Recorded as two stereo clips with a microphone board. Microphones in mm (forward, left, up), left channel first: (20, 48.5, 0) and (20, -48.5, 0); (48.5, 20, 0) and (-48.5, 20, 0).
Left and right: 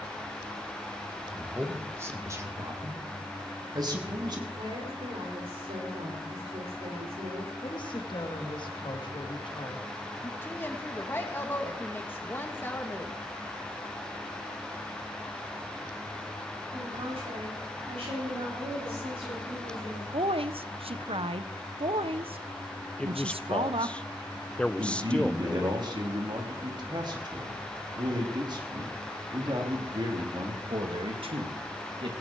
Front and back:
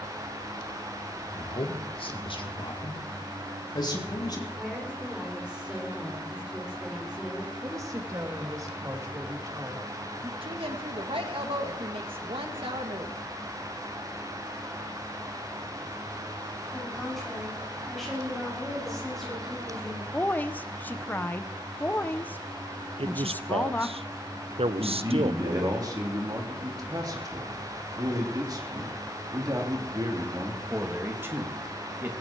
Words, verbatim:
Bom, simples formato. Mas segundo. Everything I would say about these kids going through. What is the count on this part every time? You tune him through the right elbow if he makes one sour move. On the contrary, I show you not only the sense for people who. Boys, she cried. Boys. It and was she sprawled false. Off. There was still men all seemed remarkably taciturn. When they did speak, we doubted very one corollary too. It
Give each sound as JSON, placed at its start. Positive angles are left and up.
{"t": 1.4, "sound": "a man speaking", "azimuth_deg": -15, "distance_m": 1.6}
{"t": 4.5, "sound": "a woman speaking", "azimuth_deg": -100, "distance_m": 5.5}
{"t": 7.6, "sound": "a woman speaking", "azimuth_deg": 125, "distance_m": 2.0}
{"t": 10.4, "sound": "a woman speaking", "azimuth_deg": 155, "distance_m": 2.0}
{"t": 16.7, "sound": "a woman speaking", "azimuth_deg": -90, "distance_m": 7.5}
{"t": 20.1, "sound": "a woman speaking", "azimuth_deg": -75, "distance_m": 0.7}
{"t": 23.0, "sound": "a man speaking", "azimuth_deg": 165, "distance_m": 0.5}
{"t": 24.8, "sound": "a man speaking", "azimuth_deg": -130, "distance_m": 3.0}
{"t": 30.7, "sound": "a man speaking", "azimuth_deg": -115, "distance_m": 2.0}